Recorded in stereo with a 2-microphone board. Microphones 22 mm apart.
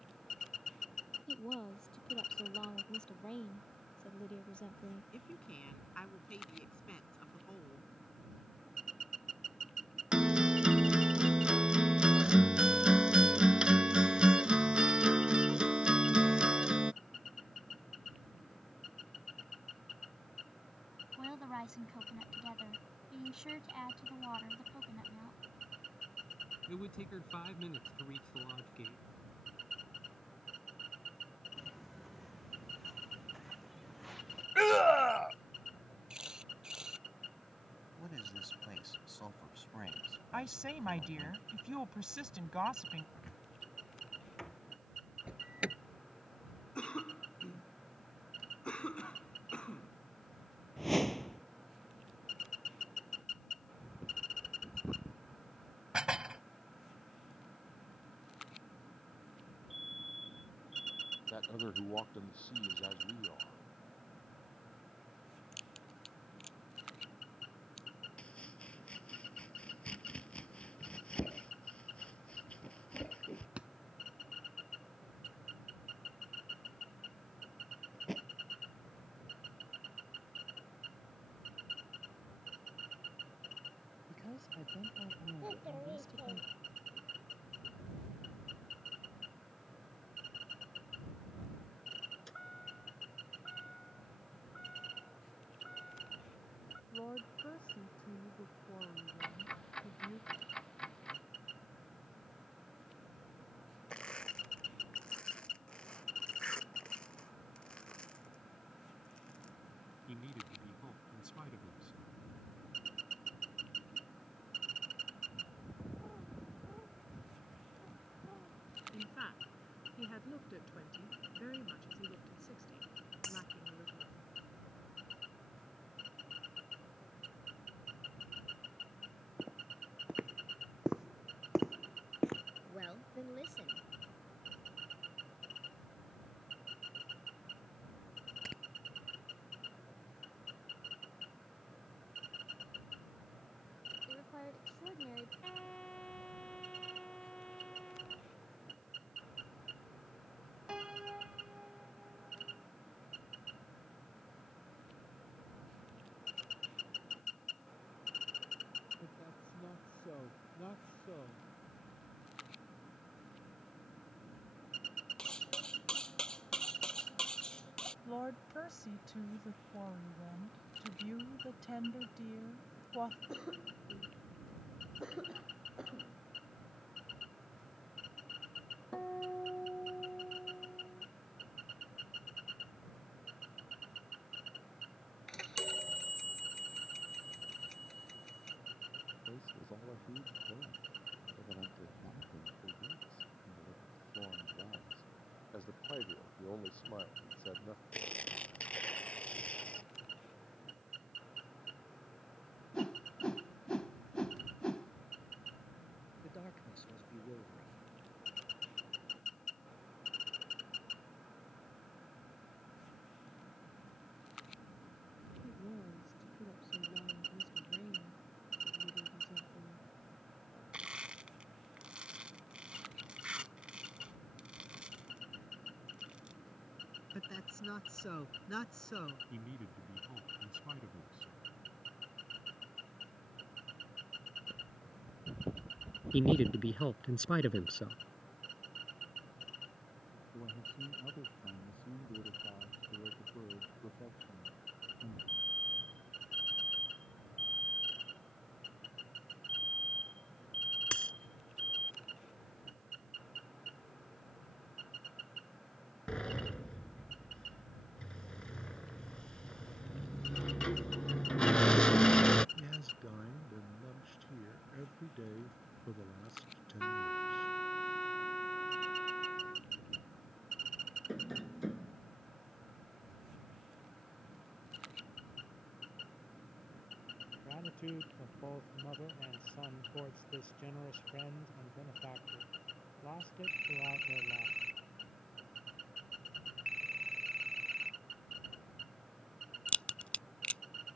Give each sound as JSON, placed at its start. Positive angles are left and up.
{"t": 1.3, "sound": "a woman speaking", "side_deg": 25}
{"t": 5.1, "sound": "a woman speaking", "side_deg": 45}
{"t": 10.1, "sound": "a guitar", "side_deg": -45}
{"t": 21.2, "sound": "a woman speaking", "side_deg": -25}
{"t": 26.7, "sound": "a man speaking", "side_deg": 45}
{"t": 31.6, "sound": "footsteps", "side_deg": 0}
{"t": 34.5, "sound": "a scream", "side_deg": 5}
{"t": 36.1, "sound": "a camera shutter", "side_deg": -30}
{"t": 38.0, "sound": "a man speaking", "side_deg": 5}
{"t": 40.3, "sound": "a woman speaking", "side_deg": -35}
{"t": 43.1, "sound": "a cupboard door", "side_deg": 20}
{"t": 45.3, "sound": "an alarm", "side_deg": -60}
{"t": 46.8, "sound": "a cough", "side_deg": 50}
{"t": 50.8, "sound": "a whoosh", "side_deg": 10}
{"t": 53.8, "sound": "breathing", "side_deg": 20}
{"t": 55.9, "sound": "dishes clattering", "side_deg": -40}
{"t": 59.7, "sound": "a fire alarm", "side_deg": -5}
{"t": 61.3, "sound": "a man speaking", "side_deg": 80}
{"t": 65.5, "sound": "a crack", "side_deg": 15}
{"t": 68.2, "sound": "chopping", "side_deg": 60}
{"t": 73.6, "sound": "a thud", "side_deg": -70}
{"t": 77.9, "sound": "a thud", "side_deg": 5}
{"t": 84.1, "sound": "a woman speaking", "side_deg": 10}
{"t": 85.4, "sound": "a child speaking", "side_deg": -70}
{"t": 92.3, "sound": "a chime", "side_deg": 15}
{"t": 96.9, "sound": "a woman speaking", "side_deg": 70}
{"t": 99.2, "sound": "ticking", "side_deg": 35}
{"t": 103.9, "sound": "crushing", "side_deg": 50}
{"t": 110.1, "sound": "a man speaking", "side_deg": -40}
{"t": 115.3, "sound": "a bird", "side_deg": -5}
{"t": 118.9, "sound": "a woman speaking", "side_deg": 20}
{"t": 123.2, "sound": "a dropped coin", "side_deg": 20}
{"t": 129.4, "sound": "footsteps", "side_deg": -75}
{"t": 132.7, "sound": "a woman speaking", "side_deg": -5}
{"t": 138.4, "sound": "snoring", "side_deg": 10}
{"t": 144.1, "sound": "a woman speaking", "side_deg": 15}
{"t": 145.4, "sound": "a trumpet", "side_deg": 45}
{"t": 150.7, "sound": "a piano", "side_deg": -40}
{"t": 159.0, "sound": "a man speaking", "side_deg": 70}
{"t": 165.2, "sound": "cutlery clinking", "side_deg": 40}
{"t": 168.1, "sound": "a woman speaking", "side_deg": -10}
{"t": 173.3, "sound": "a cough", "side_deg": -35}
{"t": 178.9, "sound": "a guitar", "side_deg": 45}
{"t": 185.3, "sound": "a chime", "side_deg": 20}
{"t": 189.3, "sound": "a man speaking", "side_deg": 60}
{"t": 195.5, "sound": "a man speaking", "side_deg": 80}
{"t": 197.9, "sound": "tearing paper", "side_deg": 75}
{"t": 202.7, "sound": "a whoosh", "side_deg": 40}
{"t": 206.2, "sound": "a man speaking", "side_deg": 55}
{"t": 215.4, "sound": "a woman speaking", "side_deg": 5}
{"t": 220.7, "sound": "crushing", "side_deg": -50}
{"t": 227.1, "sound": "a man speaking", "side_deg": 25}
{"t": 229.3, "sound": "a man speaking", "side_deg": -55}
{"t": 234.5, "sound": "breathing", "side_deg": -75}
{"t": 236.1, "sound": "a man speaking", "side_deg": 40}
{"t": 240.3, "sound": "a man speaking", "side_deg": 80}
{"t": 245.3, "sound": "a fire alarm", "side_deg": 50}
{"t": 250.9, "sound": "a dropped coin", "side_deg": 70}
{"t": 256.1, "sound": "a sliding door", "side_deg": 45}
{"t": 262.6, "sound": "a man speaking", "side_deg": -5}
{"t": 266.8, "sound": "a trumpet", "side_deg": 35}
{"t": 271.1, "sound": "tapping", "side_deg": 5}
{"t": 277.3, "sound": "a man speaking", "side_deg": 65}
{"t": 283.5, "sound": "a phone ringing", "side_deg": -20}
{"t": 289.7, "sound": "a crack", "side_deg": 75}